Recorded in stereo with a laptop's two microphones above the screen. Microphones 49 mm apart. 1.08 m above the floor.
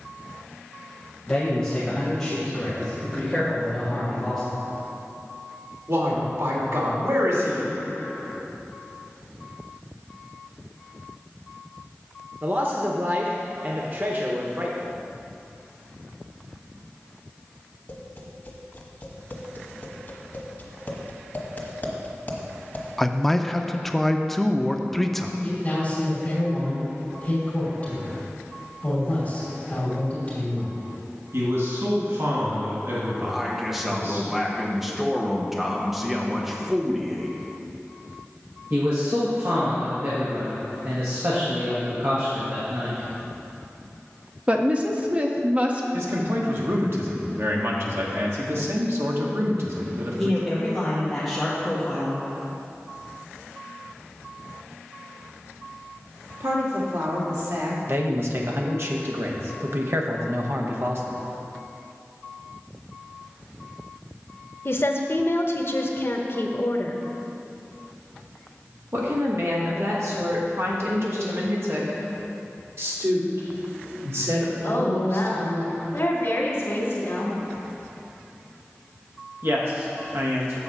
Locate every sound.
1.3 s a man speaking: 20° left (ahead or behind), 0.8 m; by 4.6 s 5° left (ahead or behind), 2.5 m
5.9 s a man speaking: 80° right, 2.5 m
12.4 s a man speaking: 45° right (ahead or behind), 0.8 m
17.9 s tapping: 45° left (ahead or behind), 1.2 m
23.0 s a man speaking: centre (ahead or behind), 0.6 m
25.4 s a man speaking: 35° left (ahead or behind), 3 m
31.3 s a man speaking: 65° right (ahead or behind), 2.0 m
33.2 s a man speaking: 5° right (ahead or behind), 0.9 m
38.7 s a man speaking: 55° right (ahead or behind), 1.4 m
44.5 s a woman speaking: 30° right (ahead or behind), 0.7 m
45.9 s a man speaking: 60° right (ahead or behind), 1.3 m
50.2 s a man speaking: 5° left (ahead or behind), 1.3 m
56.4 s a woman speaking: 80° right, 1.7 m
57.9 s a man speaking: 55° right (ahead or behind), 0.9 m
64.7 s a woman speaking: 50° left (ahead or behind), 0.9 m
68.9 s a woman speaking: 65° right (ahead or behind), 1.2 m
72.8 s a woman speaking: 85° right, 2.5 m
74.6 s a woman speaking: 65° left (ahead or behind), 1.7 m
79.4 s a man speaking: 50° right (ahead or behind), 1.5 m